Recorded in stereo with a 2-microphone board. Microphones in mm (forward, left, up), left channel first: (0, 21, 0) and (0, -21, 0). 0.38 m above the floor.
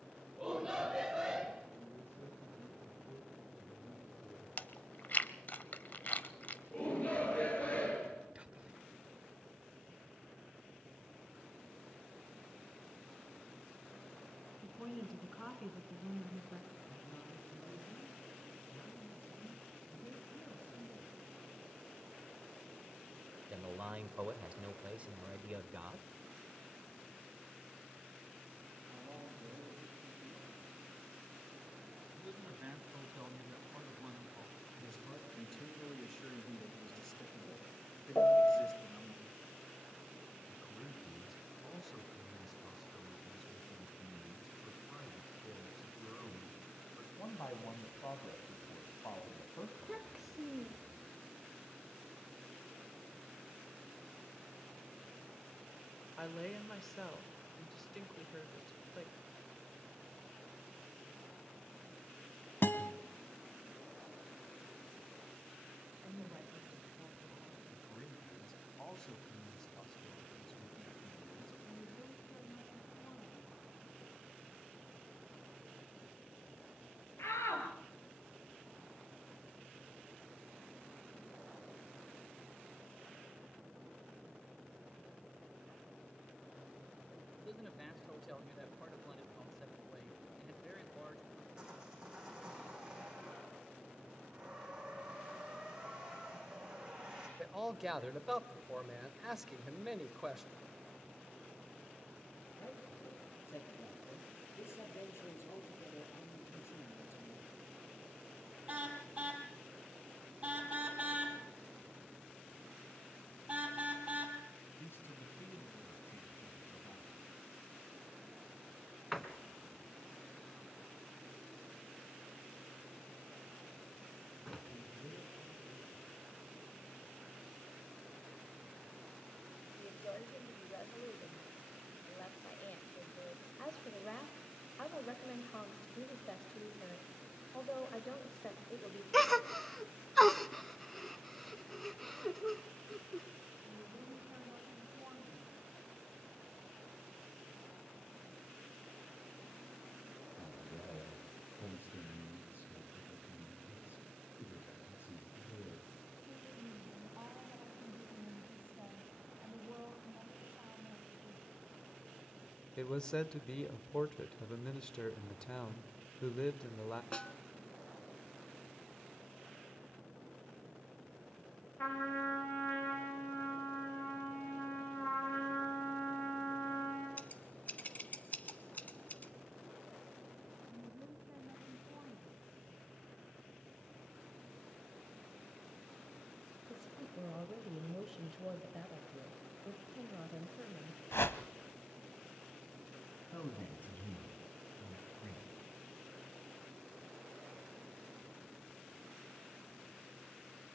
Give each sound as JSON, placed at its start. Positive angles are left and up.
{"t": 0.4, "sound": "a shout", "side_deg": -15, "distance_m": 1.5}
{"t": 1.8, "sound": "a man speaking", "side_deg": 75, "distance_m": 6.5}
{"t": 4.6, "sound": "chewing", "side_deg": 45, "distance_m": 1.0}
{"t": 6.7, "sound": "a shout", "side_deg": 30, "distance_m": 5.0}
{"t": 8.3, "sound": "whispering", "side_deg": -30, "distance_m": 1.6}
{"t": 14.6, "sound": "a woman speaking", "side_deg": 5, "distance_m": 4.0}
{"t": 16.8, "sound": "a man speaking", "side_deg": 60, "distance_m": 4.5}
{"t": 23.5, "sound": "a man speaking", "side_deg": -35, "distance_m": 1.0}
{"t": 28.9, "sound": "a man speaking", "side_deg": -25, "distance_m": 10.0}
{"t": 32.2, "sound": "a man speaking", "side_deg": -25, "distance_m": 2.5}
{"t": 34.8, "sound": "a man speaking", "side_deg": 15, "distance_m": 5.0}
{"t": 38.1, "sound": "a piano", "side_deg": 50, "distance_m": 1.2}
{"t": 40.5, "sound": "a man speaking", "side_deg": 0, "distance_m": 5.0}
{"t": 47.2, "sound": "a man speaking", "side_deg": 65, "distance_m": 2.0}
{"t": 49.8, "sound": "a child speaking", "side_deg": -5, "distance_m": 0.6}
{"t": 56.2, "sound": "a woman speaking", "side_deg": 5, "distance_m": 1.4}
{"t": 62.6, "sound": "a guitar", "side_deg": 55, "distance_m": 1.3}
{"t": 66.0, "sound": "a woman speaking", "side_deg": -25, "distance_m": 3.0}
{"t": 67.7, "sound": "a man speaking", "side_deg": 15, "distance_m": 2.5}
{"t": 71.7, "sound": "a woman speaking", "side_deg": 50, "distance_m": 3.0}
{"t": 77.2, "sound": "a shout", "side_deg": 80, "distance_m": 6.0}
{"t": 87.4, "sound": "a man speaking", "side_deg": 5, "distance_m": 1.8}
{"t": 91.6, "sound": "sawing", "side_deg": -20, "distance_m": 9.5}
{"t": 97.4, "sound": "a man speaking", "side_deg": -5, "distance_m": 1.2}
{"t": 102.6, "sound": "a man speaking", "side_deg": 80, "distance_m": 7.0}
{"t": 108.7, "sound": "a car horn", "side_deg": -30, "distance_m": 4.0}
{"t": 114.8, "sound": "a man speaking", "side_deg": 70, "distance_m": 3.0}
{"t": 119.1, "sound": "a door slam", "side_deg": 10, "distance_m": 2.5}
{"t": 124.7, "sound": "a man speaking", "side_deg": 80, "distance_m": 8.5}
{"t": 129.8, "sound": "a woman speaking", "side_deg": 45, "distance_m": 1.4}
{"t": 133.6, "sound": "a woman speaking", "side_deg": 15, "distance_m": 1.7}
{"t": 139.1, "sound": "a gasp", "side_deg": 5, "distance_m": 0.7}
{"t": 143.6, "sound": "a woman speaking", "side_deg": -50, "distance_m": 3.5}
{"t": 150.4, "sound": "a man speaking", "side_deg": 65, "distance_m": 6.5}
{"t": 156.3, "sound": "a woman speaking", "side_deg": -35, "distance_m": 3.0}
{"t": 162.8, "sound": "a man speaking", "side_deg": 20, "distance_m": 1.0}
{"t": 167.1, "sound": "a snare drum", "side_deg": 25, "distance_m": 1.3}
{"t": 171.8, "sound": "a trumpet", "side_deg": 45, "distance_m": 8.0}
{"t": 177.2, "sound": "scissors", "side_deg": 40, "distance_m": 1.3}
{"t": 180.7, "sound": "a woman speaking", "side_deg": -55, "distance_m": 2.5}
{"t": 186.7, "sound": "a woman speaking", "side_deg": -5, "distance_m": 1.6}
{"t": 191.1, "sound": "a whoosh", "side_deg": 70, "distance_m": 1.2}
{"t": 193.3, "sound": "a man speaking", "side_deg": 55, "distance_m": 4.0}